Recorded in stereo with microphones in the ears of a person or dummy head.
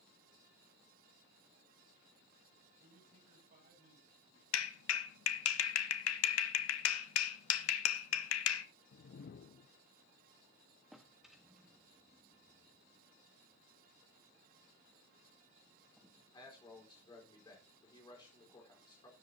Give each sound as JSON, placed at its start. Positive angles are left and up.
{"t": 2.8, "sound": "a man speaking", "side_deg": -45, "distance_m": 6.5}
{"t": 4.5, "sound": "a clap", "side_deg": 85, "distance_m": 1.3}
{"t": 8.9, "sound": "a whoosh", "side_deg": 50, "distance_m": 0.6}
{"t": 10.9, "sound": "a drawer", "side_deg": -5, "distance_m": 1.4}
{"t": 16.3, "sound": "a man speaking", "side_deg": 20, "distance_m": 4.5}